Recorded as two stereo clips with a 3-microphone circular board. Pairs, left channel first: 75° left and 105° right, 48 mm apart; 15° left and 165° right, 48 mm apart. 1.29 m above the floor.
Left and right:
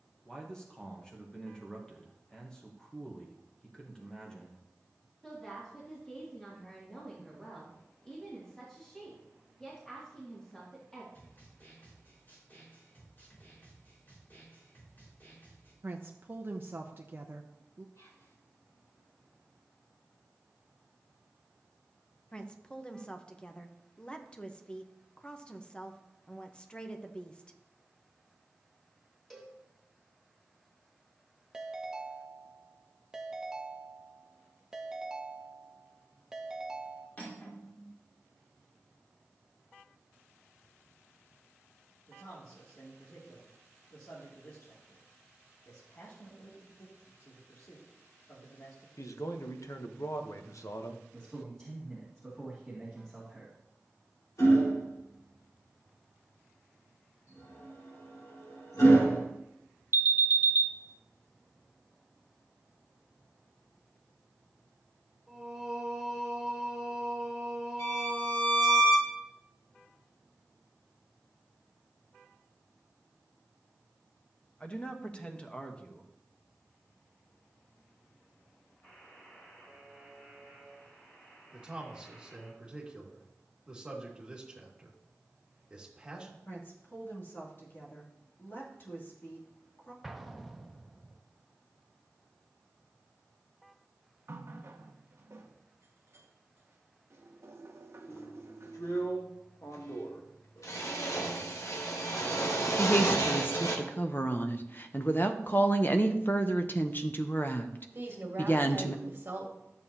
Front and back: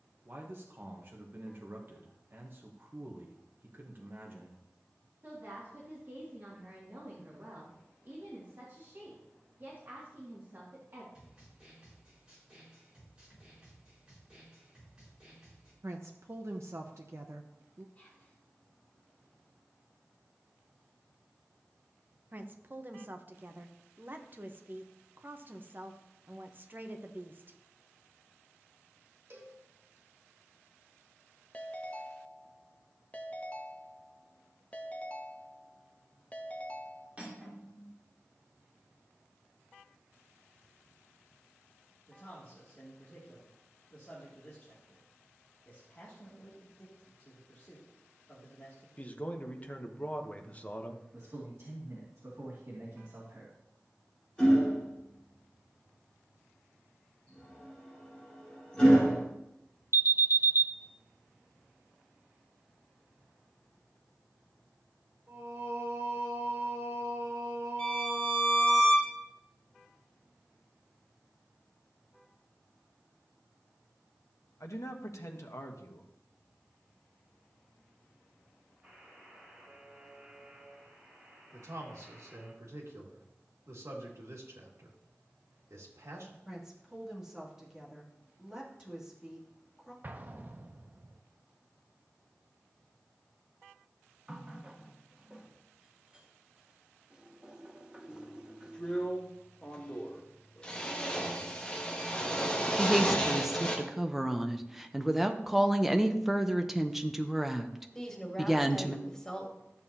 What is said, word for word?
Why this calm should have been interrupted, and so cruelly, he couldn't imagine. So that's with his gazing on her and knowing her well, even in such a shape, yet asking himself if ever. Prince pulled himself together. Prince pulled himself together, leapt to his feet, crossed himself, and went straight at the beast. The Thomasus, in particular, the subject of this chapter, is passionately addicted to the pursuit of the domestic. He's going to return to Broadway this autumn. It's fully ten minutes before he can make himself heard. I do not pretend to argue. The Thomasus, in particular, the subject of this chapter, is passion. Prince pulled himself together, leapt to his feet, crossed. Drill on door. He hastily slipped a cover on it, and without calling any further attention to her act, began to with salt,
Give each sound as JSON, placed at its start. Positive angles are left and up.
{"t": 0.2, "sound": "a man speaking", "azimuth_deg": 150, "distance_m": 1.0}
{"t": 5.2, "sound": "a woman speaking", "azimuth_deg": 150, "distance_m": 2.0}
{"t": 11.2, "sound": "a snare drum", "azimuth_deg": 125, "distance_m": 4.5}
{"t": 15.8, "sound": "a woman speaking", "azimuth_deg": -150, "distance_m": 0.7}
{"t": 17.9, "sound": "whispering", "azimuth_deg": 75, "distance_m": 4.0}
{"t": 22.3, "sound": "a woman speaking", "azimuth_deg": 145, "distance_m": 0.9}
{"t": 29.3, "sound": "a cowbell", "azimuth_deg": 160, "distance_m": 2.0}
{"t": 31.5, "sound": "a ringtone", "azimuth_deg": -35, "distance_m": 0.6}
{"t": 37.2, "sound": "cutlery clinking", "azimuth_deg": 130, "distance_m": 2.5}
{"t": 42.1, "sound": "a man speaking", "azimuth_deg": 75, "distance_m": 2.5}
{"t": 49.0, "sound": "a man speaking", "azimuth_deg": 75, "distance_m": 1.0}
{"t": 51.1, "sound": "a man speaking", "azimuth_deg": 160, "distance_m": 2.5}
{"t": 54.4, "sound": "hammering", "azimuth_deg": 85, "distance_m": 4.5}
{"t": 59.9, "sound": "an alarm", "azimuth_deg": -140, "distance_m": 0.5}
{"t": 65.3, "sound": "singing", "azimuth_deg": 170, "distance_m": 3.5}
{"t": 67.8, "sound": "a violin", "azimuth_deg": 85, "distance_m": 3.0}
{"t": 74.6, "sound": "a man speaking", "azimuth_deg": 5, "distance_m": 1.1}
{"t": 78.8, "sound": "a buzzer", "azimuth_deg": 130, "distance_m": 5.0}
{"t": 81.5, "sound": "a man speaking", "azimuth_deg": 180, "distance_m": 2.0}
{"t": 86.5, "sound": "a woman speaking", "azimuth_deg": 115, "distance_m": 2.5}
{"t": 90.0, "sound": "an explosion", "azimuth_deg": 165, "distance_m": 0.7}
{"t": 94.3, "sound": "a running tap", "azimuth_deg": -95, "distance_m": 0.8}
{"t": 98.1, "sound": "a drill", "azimuth_deg": 85, "distance_m": 1.4}
{"t": 102.8, "sound": "a woman speaking", "azimuth_deg": 110, "distance_m": 0.8}
{"t": 108.0, "sound": "a woman speaking", "azimuth_deg": -60, "distance_m": 1.9}